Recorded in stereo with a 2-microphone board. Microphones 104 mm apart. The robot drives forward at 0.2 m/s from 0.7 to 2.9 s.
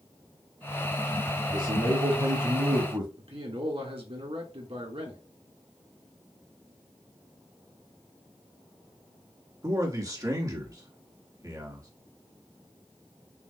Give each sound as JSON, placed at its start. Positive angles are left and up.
{"t": 1.5, "sound": "a man speaking", "side_deg": -55, "distance_m": 1.7}
{"t": 3.2, "sound": "a man speaking", "side_deg": -65, "distance_m": 2.0}
{"t": 9.6, "sound": "a man speaking", "side_deg": -35, "distance_m": 1.6}